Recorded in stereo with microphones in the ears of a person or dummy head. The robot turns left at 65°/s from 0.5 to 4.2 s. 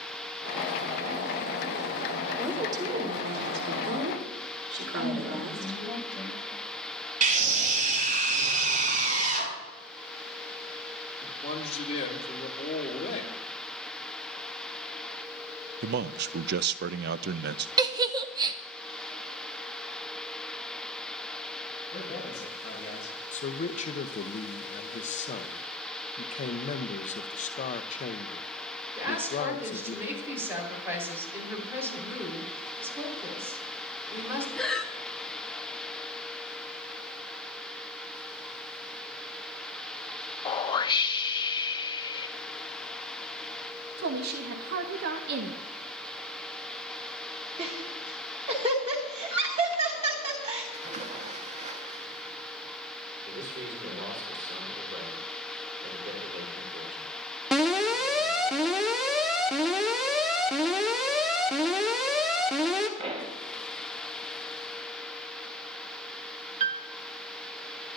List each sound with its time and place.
2.4 s a woman speaking: straight ahead, 3.5 m; by 5.8 s 120° right, 3.5 m
4.9 s a woman speaking: 5° right (ahead or behind), 6.5 m
7.2 s a scream: 50° right (ahead or behind), 5.5 m
11.2 s a man speaking: 40° left (ahead or behind), 3 m
15.8 s a man speaking: 60° right (ahead or behind), 0.5 m
17.8 s a giggle: 20° right (ahead or behind), 0.5 m
21.9 s a man speaking: 25° left (ahead or behind), 6 m
23.3 s a man speaking: 40° left (ahead or behind), 0.7 m
28.9 s a woman speaking: 15° right (ahead or behind), 4.5 m
34.5 s breathing: 5° left (ahead or behind), 1.7 m
40.5 s a whoosh: 25° left (ahead or behind), 0.7 m
44.0 s a woman speaking: 60° right (ahead or behind), 1.0 m
47.6 s laughter: 35° right (ahead or behind), 3 m
50.7 s a splash: 40° right (ahead or behind), 1.2 m
53.3 s a man speaking: 45° right (ahead or behind), 4 m
57.5 s an alarm: centre (ahead or behind), 1.0 m
63.0 s a pop: 35° right (ahead or behind), 2 m
66.6 s a piano: 40° right (ahead or behind), 0.7 m